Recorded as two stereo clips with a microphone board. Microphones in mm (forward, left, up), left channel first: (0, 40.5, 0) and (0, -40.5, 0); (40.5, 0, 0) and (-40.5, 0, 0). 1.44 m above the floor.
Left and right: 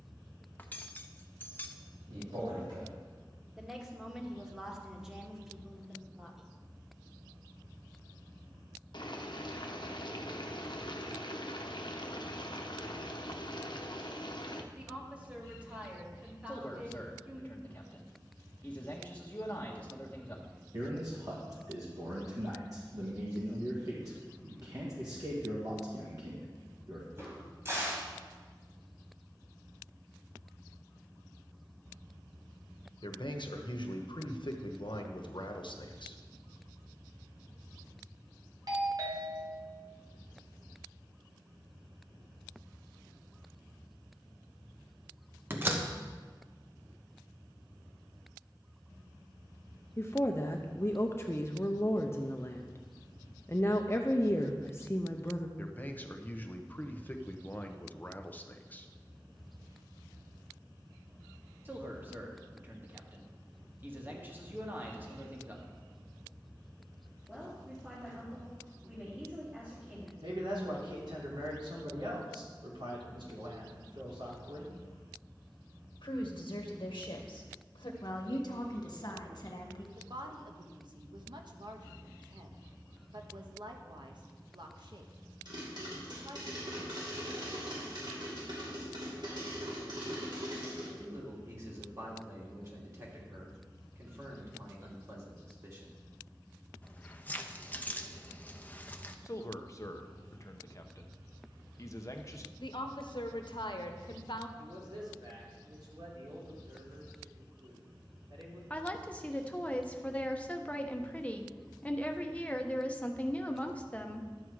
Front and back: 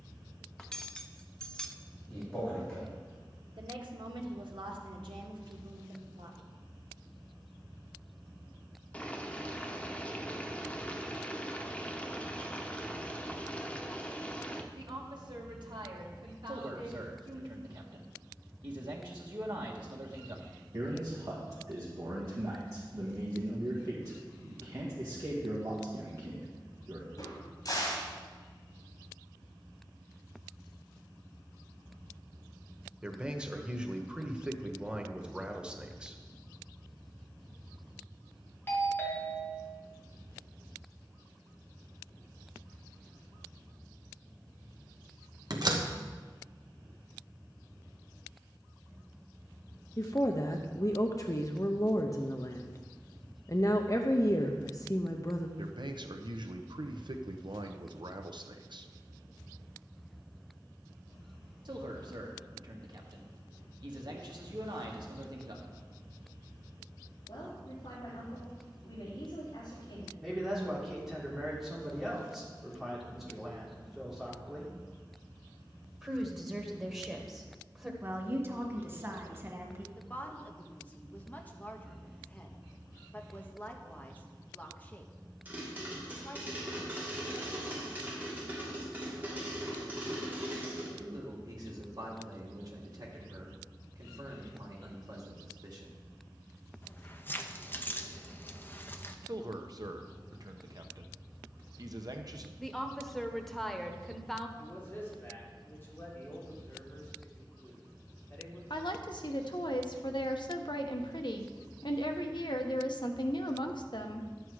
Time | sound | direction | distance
0.6 | cutlery clinking | 65° left | 0.7 m
2.1 | a man speaking | 85° right | 3.5 m
3.6 | a woman speaking | 175° right | 1.7 m
8.9 | boiling | 70° left | 0.9 m
14.7 | a woman speaking | 165° right | 2 m
16.5 | a man speaking | 160° left | 1.4 m
20.7 | a man speaking | 130° right | 2 m
27.2 | a crack | 35° right | 3 m
33.0 | a man speaking | 100° left | 1.1 m
38.7 | a doorbell | 60° right | 2.5 m
45.5 | a door slam | 150° right | 1.1 m
50.0 | a woman speaking | 35° left | 0.6 m
55.6 | a man speaking | 160° left | 0.8 m
61.6 | a man speaking | 155° right | 1.8 m
67.3 | a woman speaking | 25° right | 3.5 m
70.2 | a man speaking | 95° right | 3 m
76.0 | a woman speaking | 100° left | 1.2 m
78.0 | a woman speaking | 120° left | 1.7 m
80.0 | a woman speaking | 70° right | 1.2 m
85.5 | a pop | 115° right | 3.5 m
91.0 | a man speaking | 145° right | 2.5 m
96.8 | keys jangling | 40° left | 0.7 m
99.2 | a man speaking | 140° left | 0.9 m
102.6 | a woman speaking | 85° left | 1.0 m
104.6 | a man speaking | 65° right | 3.5 m
108.7 | a woman speaking | 15° left | 0.9 m